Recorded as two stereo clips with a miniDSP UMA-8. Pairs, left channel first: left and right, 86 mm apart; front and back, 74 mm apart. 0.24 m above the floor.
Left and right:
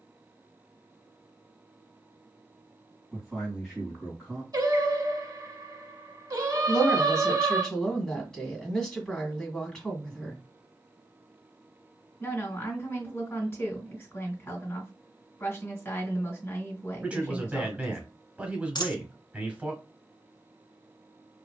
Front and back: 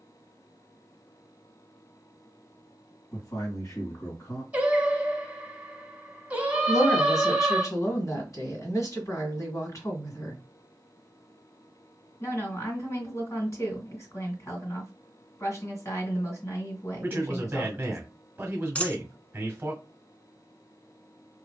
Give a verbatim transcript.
But finally she would grow calm. Laura was at church alone that day, and Mister Brierly walked home with her. No, no, I'm coming to look on too, exclaimed Kalvanoff, brushing aside in the most naive way. Richard was a bad man, but he was brave, and he fought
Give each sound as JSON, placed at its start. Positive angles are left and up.
{"t": 3.1, "sound": "a man speaking", "azimuth_deg": 5, "distance_m": 1.9}
{"t": 4.5, "sound": "singing", "azimuth_deg": -115, "distance_m": 1.1}
{"t": 6.7, "sound": "a woman speaking", "azimuth_deg": 10, "distance_m": 1.6}
{"t": 12.2, "sound": "a woman speaking", "azimuth_deg": 30, "distance_m": 2.5}
{"t": 17.0, "sound": "a man speaking", "azimuth_deg": -155, "distance_m": 1.3}
{"t": 18.8, "sound": "a dropped coin", "azimuth_deg": 70, "distance_m": 0.5}